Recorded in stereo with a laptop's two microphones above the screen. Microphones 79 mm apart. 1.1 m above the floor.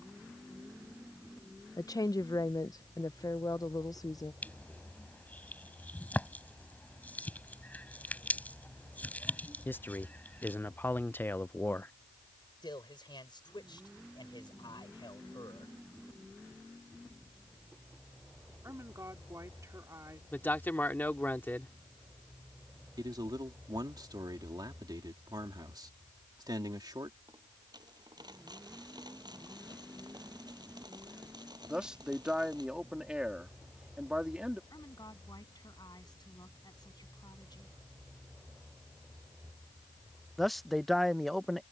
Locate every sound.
1.8 s a woman speaking: 55° left (ahead or behind)
4.4 s crushing: 20° left (ahead or behind)
9.7 s a man speaking: 30° left (ahead or behind)
12.6 s a man speaking: 80° left
18.6 s a woman speaking: 40° right (ahead or behind)
20.3 s a man speaking: 25° left (ahead or behind)
23.0 s a man speaking: 65° right (ahead or behind)
27.3 s a dropped coin: 70° right (ahead or behind)
31.7 s a man speaking: 10° right (ahead or behind)
34.7 s a woman speaking: 65° left (ahead or behind)
40.4 s a man speaking: centre (ahead or behind)